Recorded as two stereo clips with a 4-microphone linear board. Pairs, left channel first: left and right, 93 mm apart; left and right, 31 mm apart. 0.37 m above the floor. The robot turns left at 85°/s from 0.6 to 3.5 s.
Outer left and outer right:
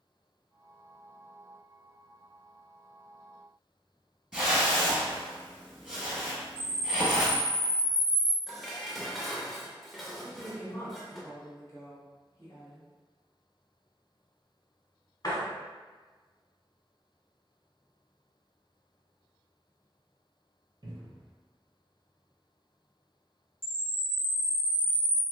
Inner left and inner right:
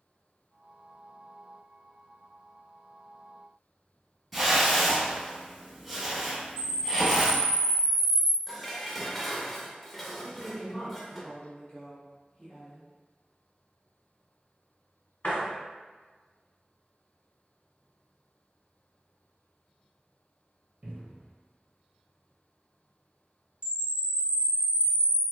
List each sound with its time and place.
4.3 s a whoosh: 10° right (ahead or behind), 1.5 m
6.6 s a camera shutter: 80° right, 1.9 m
8.5 s dishes clattering: centre (ahead or behind), 0.5 m
10.2 s a woman speaking: 30° left (ahead or behind), 1.2 m
15.2 s a door slam: 45° left (ahead or behind), 1.3 m
20.8 s a cupboard door: 55° right (ahead or behind), 1.0 m
23.6 s a camera shutter: 35° right (ahead or behind), 0.7 m